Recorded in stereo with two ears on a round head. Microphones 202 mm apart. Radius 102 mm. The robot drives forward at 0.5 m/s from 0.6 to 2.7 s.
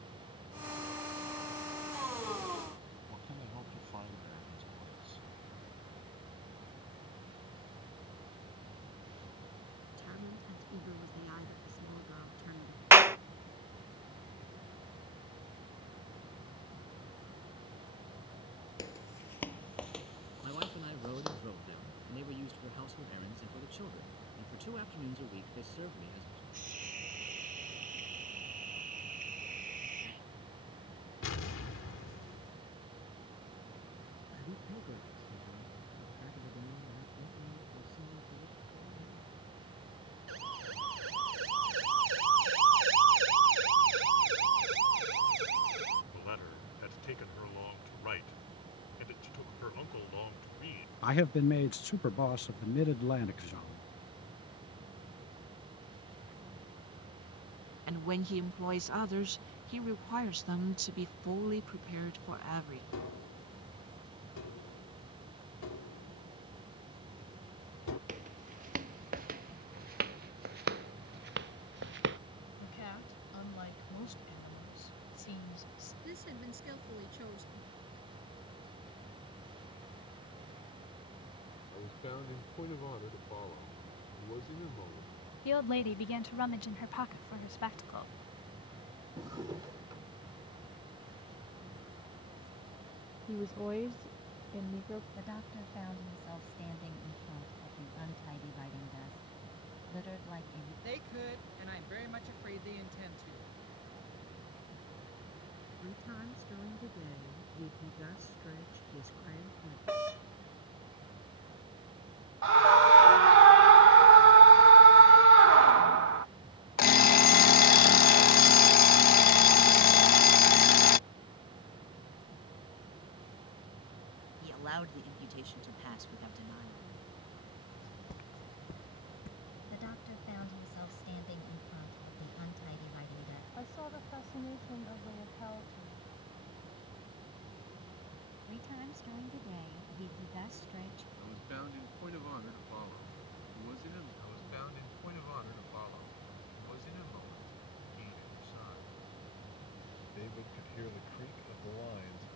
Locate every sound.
3.1 s a man speaking: 25° right (ahead or behind)
10.0 s a woman speaking: 65° right (ahead or behind)
12.9 s a clap: 10° right (ahead or behind)
18.8 s footsteps: 15° left (ahead or behind); by 21.4 s 5° right (ahead or behind)
20.4 s a man speaking: 30° right (ahead or behind)
26.5 s a hiss: 40° right (ahead or behind)
31.2 s an explosion: 55° left (ahead or behind)
34.3 s a man speaking: 40° right (ahead or behind)
40.3 s a siren: 65° right (ahead or behind); by 46.0 s 50° right (ahead or behind)
46.1 s a man speaking: 85° left
51.0 s a man speaking: 45° left (ahead or behind)
57.9 s a woman speaking: 65° right (ahead or behind)
62.9 s tapping: 85° left
68.1 s footsteps: 30° right (ahead or behind); by 72.2 s 50° right (ahead or behind)
72.6 s a woman speaking: 80° left
76.0 s a woman speaking: 40° right (ahead or behind)
81.7 s a man speaking: 25° left (ahead or behind)
85.5 s a woman speaking: 90° left
89.2 s a drawer: 20° right (ahead or behind)
93.3 s a woman speaking: 5° right (ahead or behind)
95.2 s a woman speaking: 5° left (ahead or behind)
100.8 s a woman speaking: 45° right (ahead or behind)
105.8 s a woman speaking: 10° right (ahead or behind)
109.9 s a doorbell: 10° right (ahead or behind)
112.4 s a scream: 60° right (ahead or behind)
116.8 s an alarm clock: 35° left (ahead or behind)
124.4 s a man speaking: 65° right (ahead or behind)
127.7 s footsteps: 30° left (ahead or behind); by 130.7 s 40° left (ahead or behind)
129.7 s a woman speaking: 60° left (ahead or behind)
133.5 s a woman speaking: 15° left (ahead or behind)
138.5 s a woman speaking: 30° right (ahead or behind)
141.2 s a man speaking: 55° right (ahead or behind)
144.2 s a man speaking: 80° left
150.2 s a man speaking: 35° left (ahead or behind)